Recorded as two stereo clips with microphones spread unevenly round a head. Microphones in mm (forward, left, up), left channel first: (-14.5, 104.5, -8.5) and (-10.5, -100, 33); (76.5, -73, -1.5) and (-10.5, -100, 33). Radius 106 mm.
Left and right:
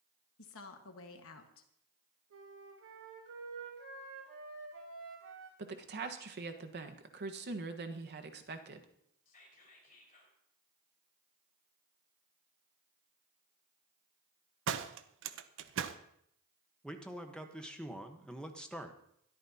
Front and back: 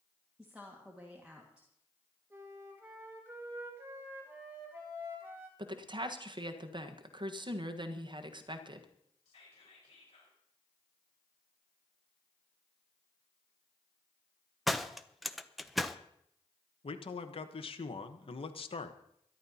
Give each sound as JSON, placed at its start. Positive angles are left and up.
{"t": 0.4, "sound": "a woman speaking", "azimuth_deg": 110, "distance_m": 1.8}
{"t": 2.3, "sound": "a flute", "azimuth_deg": -105, "distance_m": 4.0}
{"t": 5.6, "sound": "a woman speaking", "azimuth_deg": -130, "distance_m": 1.5}
{"t": 9.2, "sound": "whispering", "azimuth_deg": 40, "distance_m": 5.5}
{"t": 14.7, "sound": "a door slam", "azimuth_deg": -85, "distance_m": 0.8}
{"t": 16.8, "sound": "a man speaking", "azimuth_deg": 5, "distance_m": 1.2}